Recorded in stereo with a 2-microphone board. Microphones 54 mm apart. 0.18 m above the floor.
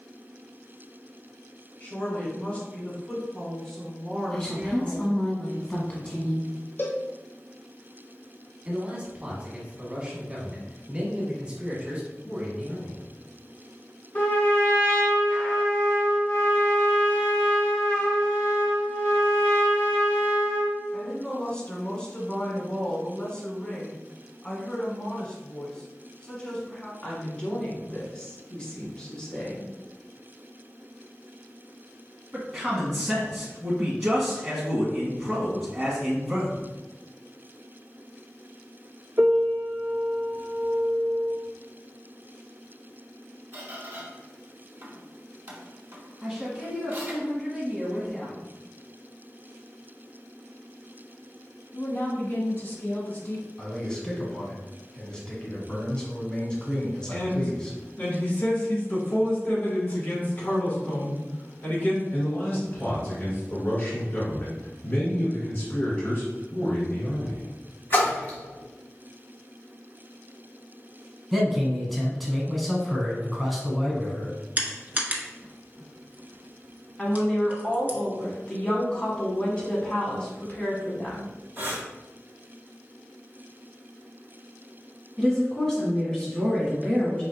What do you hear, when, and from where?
1.8 s a woman speaking: 35° left (ahead or behind), 2.0 m; by 5.1 s 25° right (ahead or behind), 1.7 m
4.3 s a woman speaking: 20° left (ahead or behind), 1.3 m
6.8 s a cowbell: 50° left (ahead or behind), 1.0 m
8.7 s a man speaking: 25° right (ahead or behind), 1.6 m
14.2 s a trumpet: 35° left (ahead or behind), 1.5 m
20.9 s a woman speaking: 20° left (ahead or behind), 1.3 m
27.0 s a woman speaking: 20° left (ahead or behind), 1.4 m
32.3 s a man speaking: 5° right (ahead or behind), 1.2 m
39.2 s a piano: 35° right (ahead or behind), 1.4 m
43.5 s a squeak: 45° right (ahead or behind), 1.2 m
46.2 s a woman speaking: 5° right (ahead or behind), 1.2 m
51.7 s a woman speaking: 40° left (ahead or behind), 1.4 m
53.6 s a man speaking: 15° left (ahead or behind), 1.3 m
57.1 s a man speaking: 35° left (ahead or behind), 1.8 m
62.1 s a man speaking: 45° left (ahead or behind), 1.9 m
67.9 s a splash: 45° left (ahead or behind), 2 m
71.3 s a man speaking: centre (ahead or behind), 1.3 m
74.6 s crushing: 35° right (ahead or behind), 1.0 m
77.0 s a woman speaking: 25° left (ahead or behind), 1.4 m
81.6 s breathing: 35° right (ahead or behind), 1.2 m
85.2 s a woman speaking: 10° left (ahead or behind), 1.4 m